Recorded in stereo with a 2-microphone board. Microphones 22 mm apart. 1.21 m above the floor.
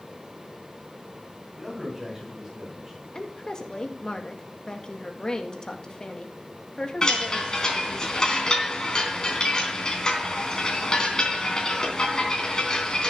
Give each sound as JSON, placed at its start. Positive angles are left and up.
{"t": 1.6, "sound": "a man speaking", "side_deg": -25, "distance_m": 9.5}
{"t": 3.1, "sound": "a woman speaking", "side_deg": 35, "distance_m": 1.9}
{"t": 7.0, "sound": "a chime", "side_deg": 35, "distance_m": 3.5}